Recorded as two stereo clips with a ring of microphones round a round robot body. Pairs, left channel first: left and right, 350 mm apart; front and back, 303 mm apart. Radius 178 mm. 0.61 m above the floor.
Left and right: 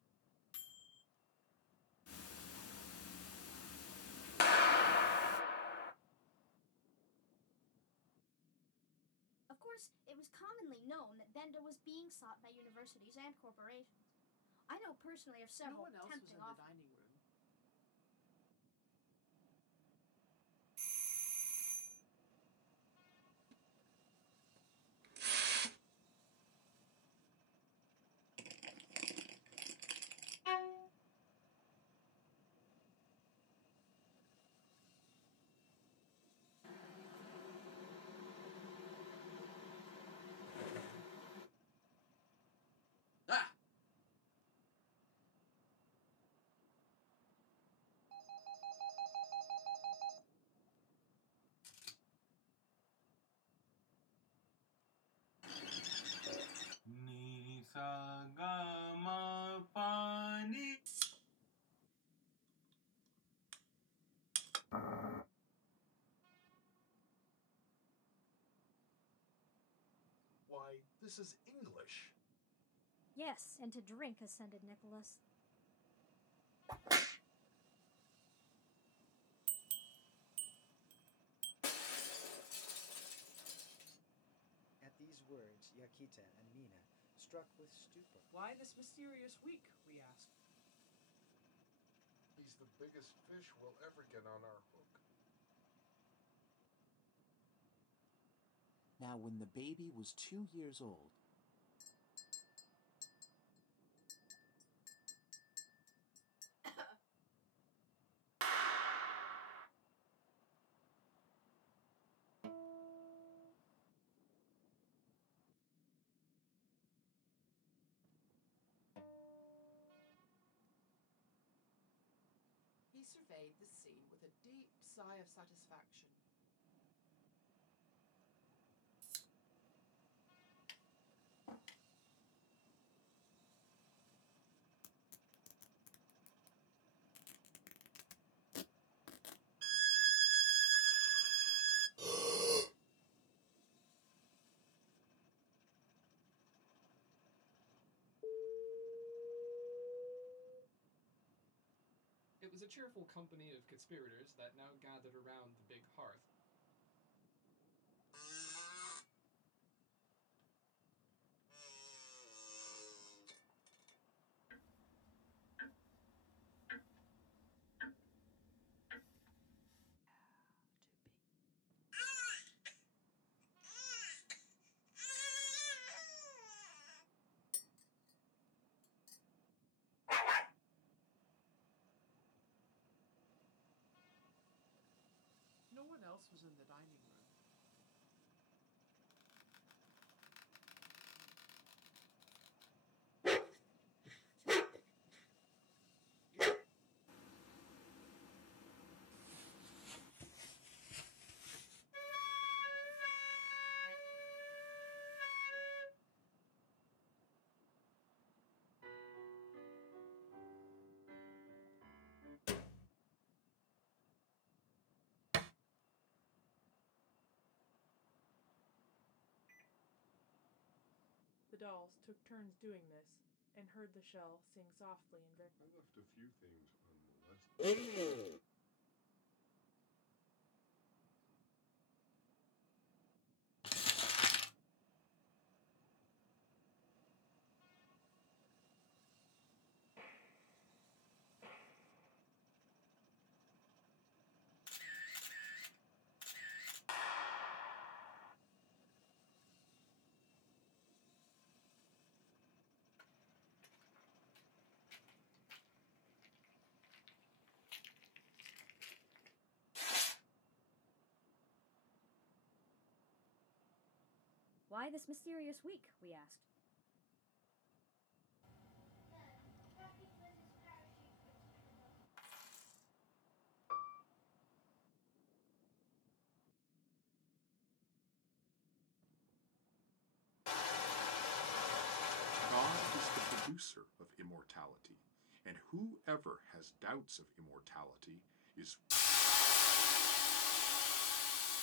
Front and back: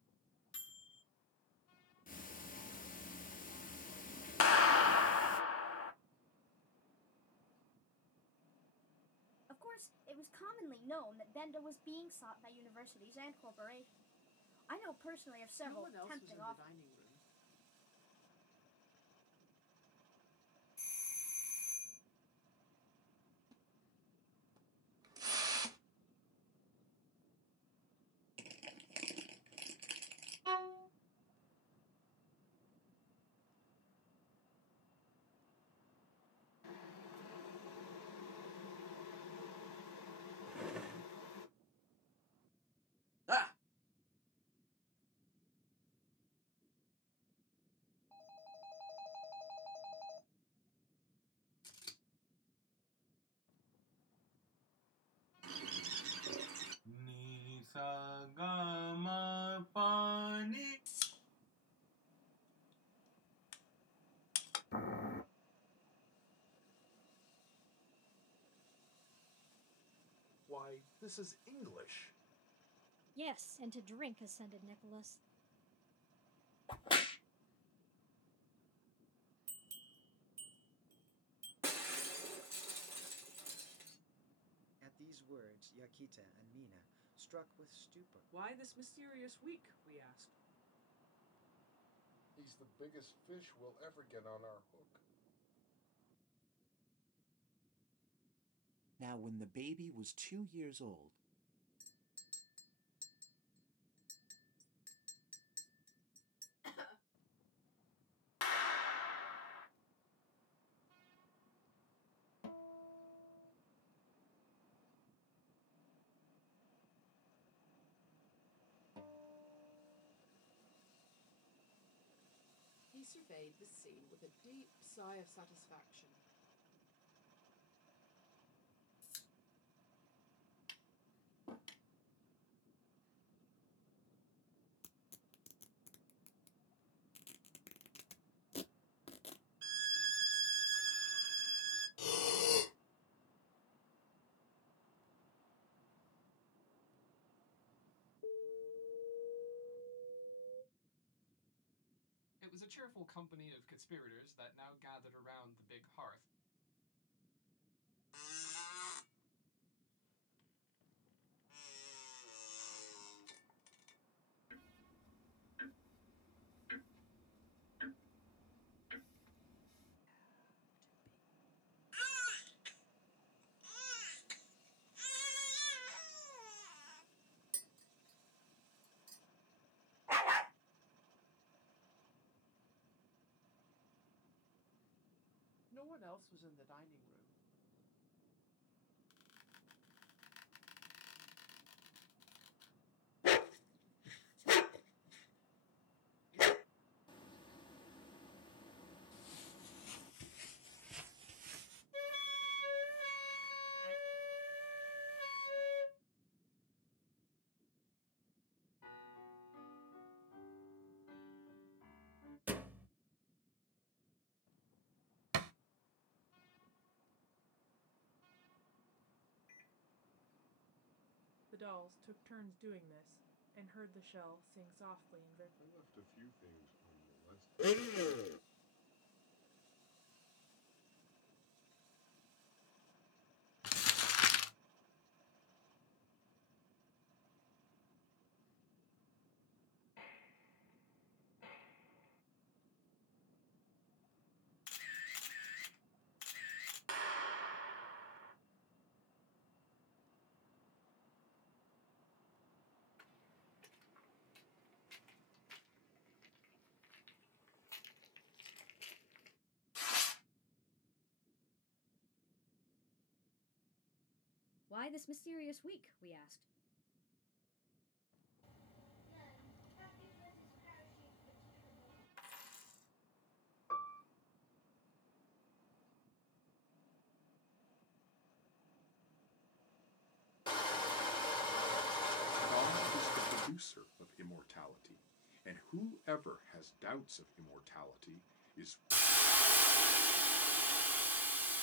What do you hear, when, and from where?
0.5 s a microwave: 50° left, 1.2 m
2.1 s ticking: 55° left, 1.1 m
4.4 s a clap: 35° left, 1.2 m
9.5 s a woman speaking: 85° left, 1.2 m
15.6 s a woman speaking: 45° left, 1.8 m
20.8 s a doorbell: 75° right, 1.6 m
23.5 s a splash: 115° right, 0.8 m
28.4 s crushing: 120° right, 1.1 m
30.4 s a violin: 105° left, 0.6 m
36.6 s boiling: 15° left, 1.6 m
40.5 s a drawer: 90° left, 1.0 m
43.3 s a shout: 105° left, 0.9 m
48.1 s a phone ringing: 80° right, 0.7 m
51.6 s scissors: 75° left, 2 m
55.4 s a bird: 140° left, 1.4 m
56.9 s singing: 105° left, 3 m
60.9 s a pop: 30° right, 0.6 m
64.7 s boiling: 55° left, 1.1 m
70.5 s a man speaking: 80° left, 2.5 m
73.2 s a woman speaking: 160° left, 0.6 m
76.7 s a crack: 35° right, 0.8 m
79.5 s a bell: 100° right, 0.7 m
81.6 s breaking glass: 100° left, 2.5 m
84.8 s a man speaking: 150° left, 0.8 m
88.3 s a woman speaking: 130° left, 1.8 m
92.4 s a man speaking: 75° left, 3 m
99.0 s a man speaking: 155° left, 0.6 m
101.8 s a clink: 85° left, 2 m
106.6 s a cough: 45° right, 1.3 m
108.4 s a clap: 40° right, 1.2 m
112.4 s a guitar: 40° right, 1.0 m
119.0 s a guitar: 105° left, 1.8 m
122.9 s a woman speaking: 65° left, 2 m
129.0 s a pop: 55° right, 0.9 m
130.7 s tapping: 75° left, 3.5 m
134.8 s tearing paper: 70° left, 0.8 m
139.6 s a violin: 130° right, 0.5 m
142.0 s breathing: 10° right, 1.0 m
148.2 s an alarm: 15° left, 2 m
152.4 s a man speaking: 20° right, 2 m
158.1 s a squeak: 10° left, 1.1 m
164.5 s ticking: 80° left, 3.5 m
170.1 s whispering: 5° right, 0.7 m
171.9 s a baby crying: 85° left, 3.5 m
177.5 s tapping: 120° left, 1.9 m
180.1 s a dog barking: 100° left, 2 m
185.7 s a woman speaking: 80° right, 1.1 m
189.1 s a squeak: 45° left, 0.9 m
193.2 s a dog barking: straight ahead, 0.5 m
197.1 s a hiss: 70° left, 1.1 m
199.1 s footsteps: 10° right, 1.2 m; by 201.8 s 145° left, 0.9 m
201.9 s a flute: 70° left, 3 m
208.8 s a piano: 35° right, 1.4 m
212.5 s a thud: 95° left, 0.8 m
215.3 s a thud: 145° right, 0.5 m
219.5 s a microwave: 20° right, 2.0 m
221.5 s a woman speaking: 145° left, 0.9 m
225.6 s a man speaking: 40° left, 2 m
227.6 s a blender: 20° left, 0.6 m
233.6 s crumpling: 20° left, 0.7 m
240.0 s a gunshot: 5° right, 2 m
244.7 s a camera shutter: 15° left, 1.3 m
246.9 s a clap: 130° left, 2.0 m
253.0 s footsteps: 90° left, 3.5 m; by 259.4 s straight ahead, 0.6 m
259.8 s tearing paper: 20° left, 1.7 m
264.7 s a woman speaking: 15° right, 0.9 m
268.4 s a child speaking: 70° left, 2.5 m
272.2 s a dropped coin: 65° left, 2.5 m
273.7 s a piano: 80° left, 1.7 m
280.5 s crushing: 75° left, 2.5 m
282.5 s a man speaking: 50° right, 1.1 m
288.9 s a hiss: 95° left, 1.5 m